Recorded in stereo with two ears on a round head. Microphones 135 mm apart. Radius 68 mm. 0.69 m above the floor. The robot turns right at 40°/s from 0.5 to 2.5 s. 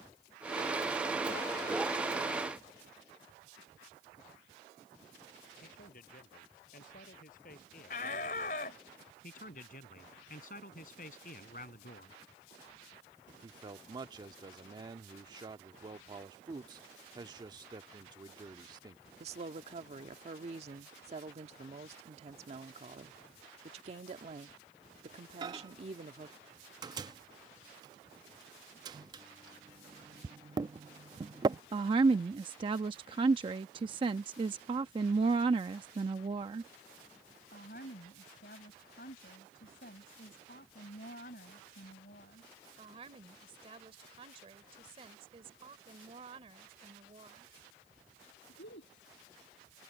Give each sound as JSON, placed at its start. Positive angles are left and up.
{"t": 5.6, "sound": "a man speaking", "side_deg": 55}
{"t": 7.9, "sound": "a shout", "side_deg": 55}
{"t": 9.2, "sound": "a man speaking", "side_deg": 55}
{"t": 13.4, "sound": "a man speaking", "side_deg": -30}
{"t": 19.2, "sound": "a woman speaking", "side_deg": -45}
{"t": 25.4, "sound": "a microwave", "side_deg": -25}
{"t": 31.7, "sound": "a woman speaking", "side_deg": -35}
{"t": 37.5, "sound": "a woman speaking", "side_deg": 65}
{"t": 42.8, "sound": "a woman speaking", "side_deg": -40}
{"t": 48.5, "sound": "a woman speaking", "side_deg": 80}